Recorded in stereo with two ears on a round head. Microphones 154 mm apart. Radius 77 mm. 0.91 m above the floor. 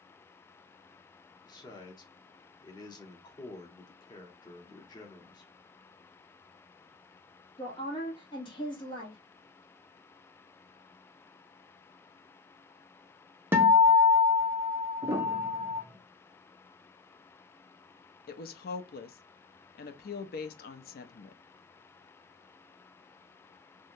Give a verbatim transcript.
Besides, it is in accord with the character of your generals. Your honor and his life. It was hopeless, an appeal based on sentiment.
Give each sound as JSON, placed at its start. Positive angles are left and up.
{"t": 1.4, "sound": "a man speaking", "side_deg": 25, "distance_m": 1.0}
{"t": 7.6, "sound": "a woman speaking", "side_deg": 25, "distance_m": 1.5}
{"t": 13.5, "sound": "a guitar", "side_deg": -10, "distance_m": 0.6}
{"t": 15.0, "sound": "a piano", "side_deg": -15, "distance_m": 0.6}
{"t": 18.3, "sound": "a woman speaking", "side_deg": 55, "distance_m": 0.6}